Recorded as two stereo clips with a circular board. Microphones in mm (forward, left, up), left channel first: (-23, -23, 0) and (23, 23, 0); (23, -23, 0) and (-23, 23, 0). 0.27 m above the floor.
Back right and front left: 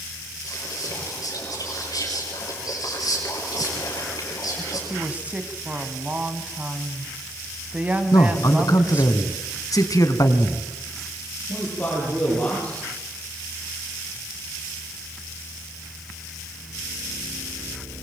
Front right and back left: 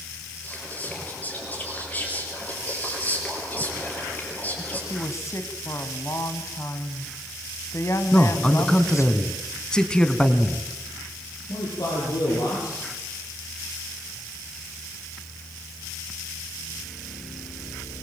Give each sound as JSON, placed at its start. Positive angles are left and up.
{"t": 0.4, "sound": "whispering", "azimuth_deg": -110, "distance_m": 7.0}
{"t": 4.9, "sound": "a woman speaking", "azimuth_deg": -20, "distance_m": 2.0}
{"t": 8.1, "sound": "a man speaking", "azimuth_deg": -120, "distance_m": 1.9}
{"t": 11.5, "sound": "a man speaking", "azimuth_deg": -65, "distance_m": 8.5}